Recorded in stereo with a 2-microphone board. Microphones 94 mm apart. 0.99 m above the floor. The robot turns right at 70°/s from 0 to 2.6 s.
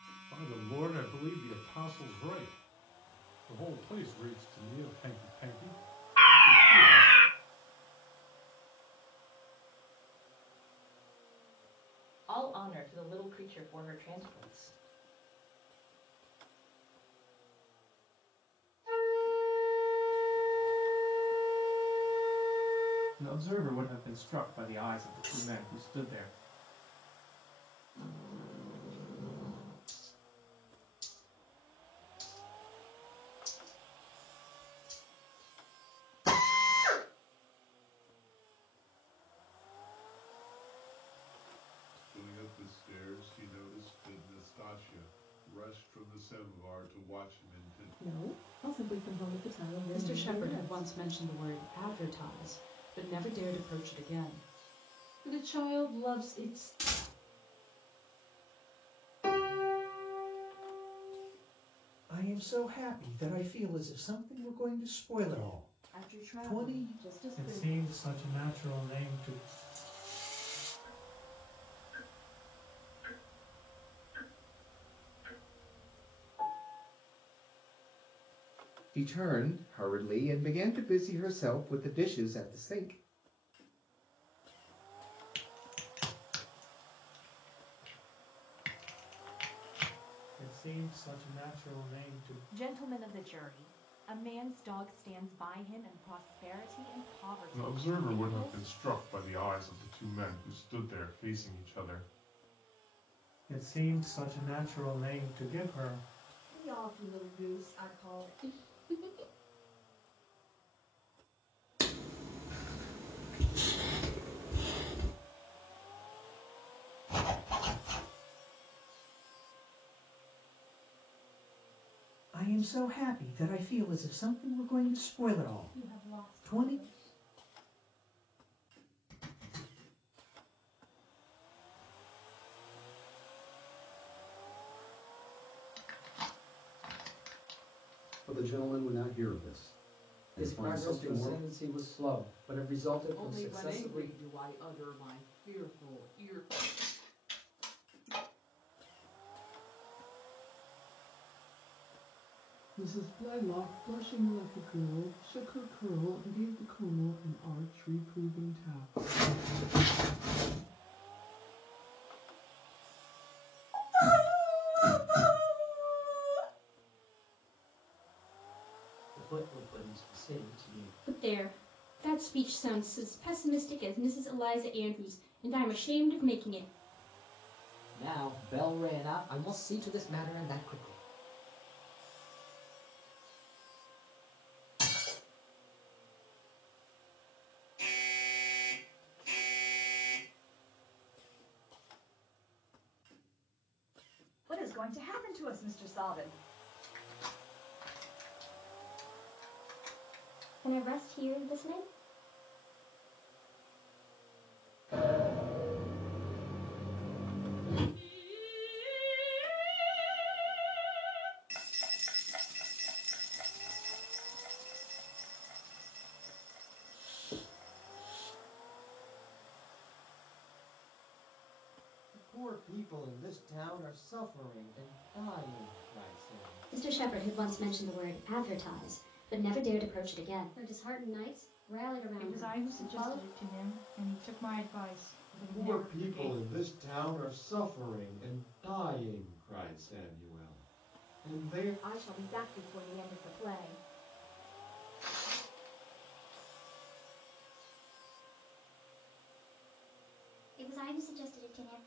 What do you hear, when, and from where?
0.3 s a man speaking: 40° right (ahead or behind), 0.7 m; by 7.2 s 60° left (ahead or behind), 0.7 m
6.2 s a fire alarm: 50° left (ahead or behind), 2.0 m
12.3 s a woman speaking: 15° left (ahead or behind), 1.5 m
18.9 s a flute: 55° right (ahead or behind), 0.6 m
23.2 s a man speaking: 55° right (ahead or behind), 0.6 m
25.2 s cutlery clinking: 65° left (ahead or behind), 1.5 m
27.9 s a sliding door: 45° left (ahead or behind), 0.7 m
29.9 s a dropped coin: 50° left (ahead or behind), 1.4 m
36.2 s a drill: 40° left (ahead or behind), 0.7 m
42.1 s a man speaking: 30° left (ahead or behind), 1.3 m
48.0 s a woman speaking: 45° left (ahead or behind), 1.1 m
49.9 s a woman speaking: 40° left (ahead or behind), 0.7 m
55.2 s a woman speaking: 50° left (ahead or behind), 1.1 m
56.8 s a rattle: 5° left (ahead or behind), 1.1 m
59.2 s a piano: 20° left (ahead or behind), 0.6 m
62.1 s a man speaking: 75° right (ahead or behind), 0.7 m
65.9 s a woman speaking: 30° right (ahead or behind), 0.5 m
67.4 s a man speaking: 25° left (ahead or behind), 1.6 m
69.5 s a running tap: 35° left (ahead or behind), 1.2 m
70.8 s ticking: 55° left (ahead or behind), 2.0 m
76.4 s a piano: 10° left (ahead or behind), 1.4 m
79.0 s a man speaking: 10° left (ahead or behind), 0.7 m
85.3 s a crack: 15° right (ahead or behind), 0.6 m
90.4 s a man speaking: 65° left (ahead or behind), 0.9 m
92.5 s a woman speaking: 5° left (ahead or behind), 0.5 m
97.5 s a man speaking: 80° left, 0.9 m
103.5 s a man speaking: 30° left (ahead or behind), 0.8 m
106.5 s a woman speaking: centre (ahead or behind), 1.1 m
108.4 s a giggle: 15° right (ahead or behind), 1.0 m
111.8 s writing: 25° right (ahead or behind), 0.6 m
117.1 s a zipper: 70° left (ahead or behind), 1.7 m
122.3 s a man speaking: 25° left (ahead or behind), 0.7 m
125.7 s a woman speaking: 80° left, 1.4 m
129.1 s a zipper: 55° left (ahead or behind), 1.6 m
135.8 s crushing: 15° left (ahead or behind), 0.8 m
138.3 s a man speaking: 25° left (ahead or behind), 1.0 m
140.4 s a man speaking: 30° right (ahead or behind), 0.8 m
143.2 s a woman speaking: 50° left (ahead or behind), 1.0 m
146.5 s crushing: 70° left (ahead or behind), 0.9 m
152.8 s a woman speaking: 20° left (ahead or behind), 0.6 m
159.0 s scissors: 40° left (ahead or behind), 1.0 m
163.7 s crying: 25° left (ahead or behind), 1.0 m
169.2 s a man speaking: 50° left (ahead or behind), 1.3 m
171.1 s a woman speaking: 65° left (ahead or behind), 0.8 m
177.9 s a man speaking: 45° right (ahead or behind), 0.6 m
179.3 s a man speaking: 40° left (ahead or behind), 0.7 m
184.8 s dishes clattering: 65° left (ahead or behind), 0.6 m
187.8 s an alarm: 40° left (ahead or behind), 1.6 m
194.5 s a woman speaking: 10° left (ahead or behind), 1.3 m
196.8 s crushing: 50° left (ahead or behind), 0.8 m
200.6 s a woman speaking: 65° left (ahead or behind), 0.8 m
204.9 s a sliding door: 65° left (ahead or behind), 1.1 m
208.0 s singing: 40° left (ahead or behind), 1.1 m
211.5 s keys jangling: 20° right (ahead or behind), 0.5 m
217.3 s writing: 45° left (ahead or behind), 0.7 m
222.1 s a man speaking: 45° left (ahead or behind), 0.7 m
226.7 s a woman speaking: 50° left (ahead or behind), 0.9 m
230.6 s a woman speaking: 50° left (ahead or behind), 0.9 m
232.2 s a woman speaking: 20° left (ahead or behind), 0.5 m
235.3 s a man speaking: 15° left (ahead or behind), 1.5 m
241.8 s a woman speaking: 70° left (ahead or behind), 1.3 m
245.0 s tearing paper: 20° right (ahead or behind), 0.5 m
250.6 s a woman speaking: 10° left (ahead or behind), 1.4 m